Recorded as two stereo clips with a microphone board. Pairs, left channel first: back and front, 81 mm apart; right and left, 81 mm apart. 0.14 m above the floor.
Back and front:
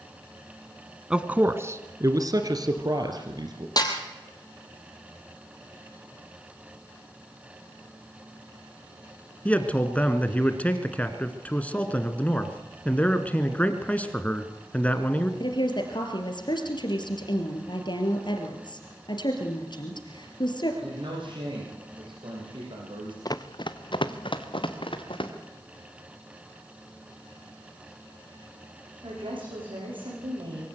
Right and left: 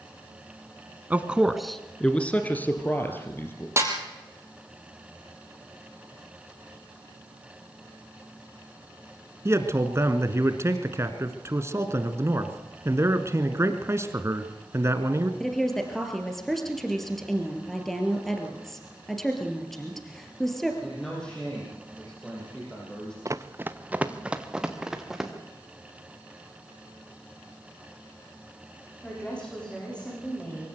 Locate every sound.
1.1 s a man speaking: 65° left, 1.1 m; by 3.7 s 30° right, 3 m
3.8 s a snare drum: 145° left, 3 m
9.4 s a man speaking: 115° left, 1.7 m
15.4 s a woman speaking: 175° right, 3 m
20.8 s a man speaking: 10° right, 6.5 m
23.2 s running footsteps: 140° left, 0.9 m; by 25.3 s 175° left, 3 m
29.0 s a woman speaking: 15° right, 9.5 m